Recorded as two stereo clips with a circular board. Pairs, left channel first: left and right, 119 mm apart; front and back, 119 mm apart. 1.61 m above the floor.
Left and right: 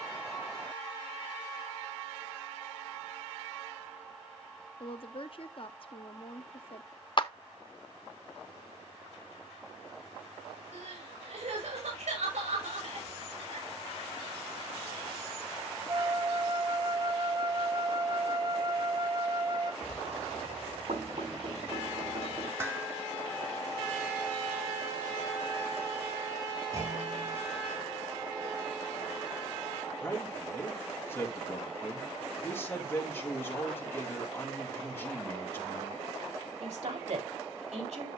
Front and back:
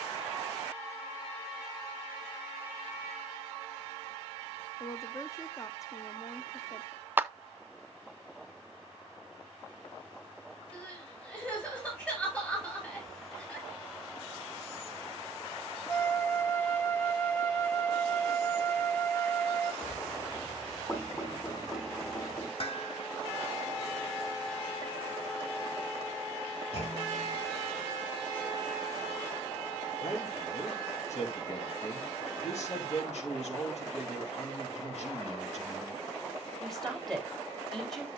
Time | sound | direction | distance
4.8 | a woman speaking | 60° left | 0.7 m
7.2 | a clap | 115° left | 0.6 m
10.7 | crying | 80° right | 5.5 m
15.9 | a flute | 60° right | 1.1 m
19.8 | knocking | 60° right | 9.5 m
22.6 | dishes clattering | 25° right | 1.4 m
26.7 | a clunk | 35° right | 6.5 m
30.0 | a man speaking | 20° left | 2.5 m
36.6 | a woman speaking | 85° right | 2.5 m